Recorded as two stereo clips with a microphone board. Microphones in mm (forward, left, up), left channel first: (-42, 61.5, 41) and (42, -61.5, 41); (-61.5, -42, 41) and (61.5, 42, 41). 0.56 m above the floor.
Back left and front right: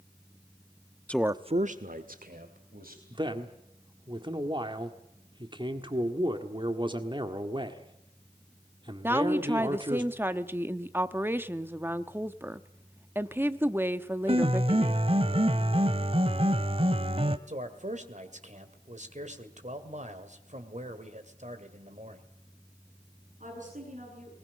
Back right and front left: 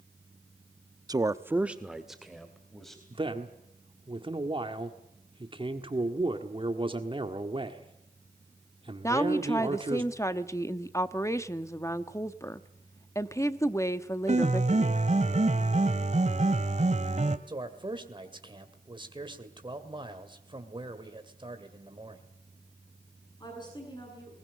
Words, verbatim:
So our first night's camp was... Then, within a while, he came to a wood where was a narrow way. And now he tried the, the same strategy in the operations around Colesburg, and paved the way for later victory. So our first night's camp was scarcely twelve miles from where we had started in the morning. I was thinking of you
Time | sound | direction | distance
1.1 | a man speaking | 55° left | 0.6 m
3.1 | a man speaking | 10° right | 1.6 m
9.0 | a woman speaking | 110° right | 0.8 m
14.3 | a piano | 5° right | 1.1 m
17.5 | a man speaking | 20° right | 1.9 m
23.4 | a woman speaking | 85° right | 8.5 m